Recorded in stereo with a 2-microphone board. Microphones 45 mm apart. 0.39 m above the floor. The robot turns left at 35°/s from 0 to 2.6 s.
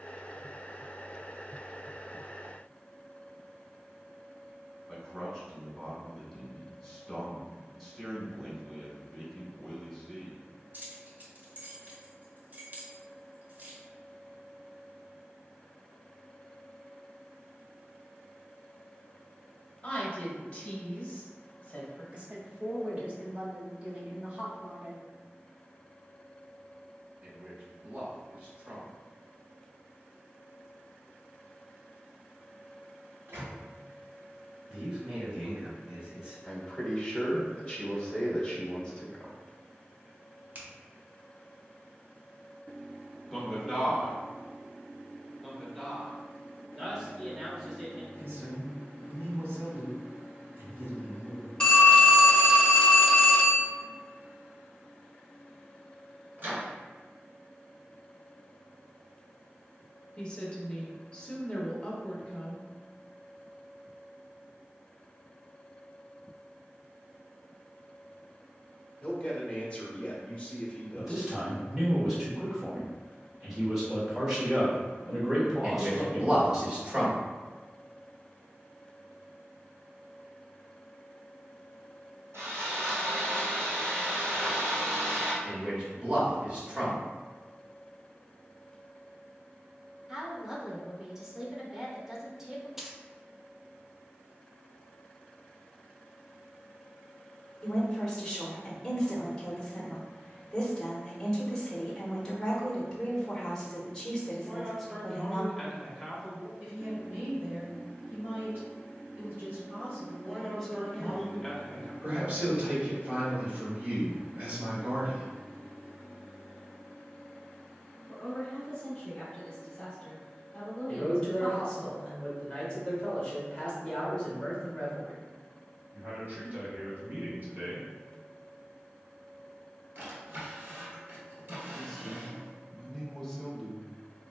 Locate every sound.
4.9 s a man speaking: centre (ahead or behind), 1.5 m
10.7 s keys jangling: 45° right (ahead or behind), 0.8 m
19.8 s a woman speaking: 25° left (ahead or behind), 1.0 m
22.1 s a woman speaking: 30° right (ahead or behind), 1.4 m
27.2 s a man speaking: 35° right (ahead or behind), 1.7 m
33.3 s a microwave: 65° right (ahead or behind), 1.8 m
34.7 s a man speaking: 15° right (ahead or behind), 1.8 m
36.5 s a man speaking: 25° left (ahead or behind), 1.1 m
40.5 s a finger snap: 45° right (ahead or behind), 1.0 m
43.3 s a man speaking: centre (ahead or behind), 0.8 m
45.4 s a man speaking: centre (ahead or behind), 0.9 m
46.8 s a man speaking: 10° right (ahead or behind), 1.1 m
48.1 s a man speaking: 60° right (ahead or behind), 2.0 m
51.6 s a phone ringing: 20° left (ahead or behind), 1.0 m
56.4 s a microwave: 50° right (ahead or behind), 1.5 m
60.2 s a woman speaking: 20° left (ahead or behind), 0.8 m
69.0 s a man speaking: 25° left (ahead or behind), 1.1 m
70.9 s a man speaking: 10° right (ahead or behind), 1.5 m
75.6 s a man speaking: 25° right (ahead or behind), 1.2 m
82.3 s sawing: 80° right, 1.6 m
85.4 s a man speaking: 25° right (ahead or behind), 1.6 m
90.1 s a woman speaking: 10° right (ahead or behind), 0.8 m
92.8 s a dropped coin: 5° right (ahead or behind), 0.5 m
97.6 s a woman speaking: 10° left (ahead or behind), 1.0 m
104.4 s a man speaking: centre (ahead or behind), 0.9 m
106.6 s a woman speaking: 50° right (ahead or behind), 1.8 m
110.2 s a man speaking: 10° left (ahead or behind), 0.8 m
112.0 s a man speaking: 30° right (ahead or behind), 1.5 m
118.1 s a woman speaking: 15° left (ahead or behind), 1.2 m
120.9 s a man speaking: 25° left (ahead or behind), 1.1 m
125.9 s a man speaking: 40° right (ahead or behind), 1.7 m
129.9 s a drawer: 50° right (ahead or behind), 2.0 m
131.7 s a man speaking: 10° left (ahead or behind), 0.8 m